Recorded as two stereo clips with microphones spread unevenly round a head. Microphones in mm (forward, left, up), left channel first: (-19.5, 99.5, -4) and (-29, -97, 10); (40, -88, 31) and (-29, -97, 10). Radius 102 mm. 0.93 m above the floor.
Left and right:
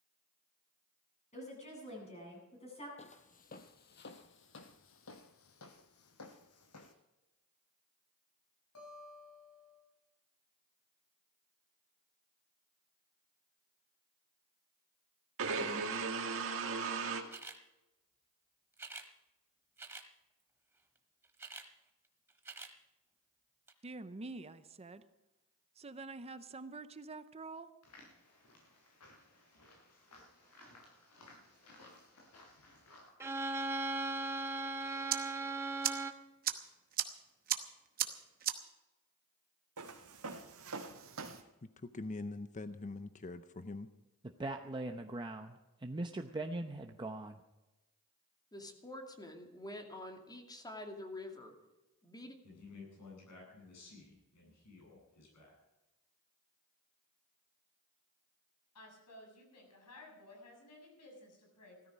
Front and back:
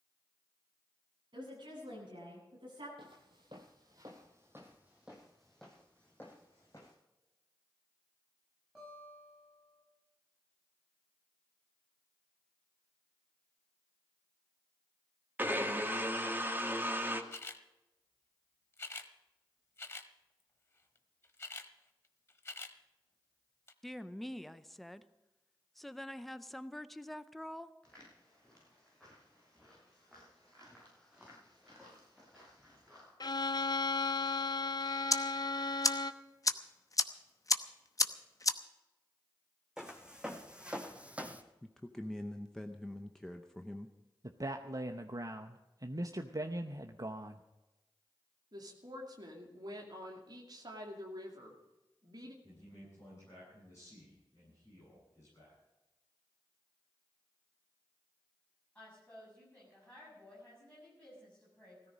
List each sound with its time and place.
1.3 s a woman speaking: 145° left, 9 m; by 2.9 s 150° left, 8.5 m
3.0 s footsteps: 145° left, 1.5 m; by 7.0 s 70° left, 2.5 m
8.8 s a guitar: 95° left, 6 m
15.4 s a blender: 110° right, 2 m
17.3 s a camera shutter: 20° right, 1.1 m
23.8 s a woman speaking: 115° right, 0.7 m
27.8 s footsteps: 90° left, 6.5 m; by 33.1 s 100° left, 10 m
33.2 s a violin: 15° right, 0.8 m
35.1 s ticking: 40° right, 1.0 m
39.8 s footsteps: 85° right, 3.5 m; by 41.4 s 95° right, 2 m
41.6 s a man speaking: 110° left, 0.7 m
44.2 s a man speaking: 160° right, 0.8 m
48.5 s a woman speaking: 155° left, 2.5 m
52.4 s a man speaking: 80° left, 9 m
58.8 s a woman speaking: 90° left, 7 m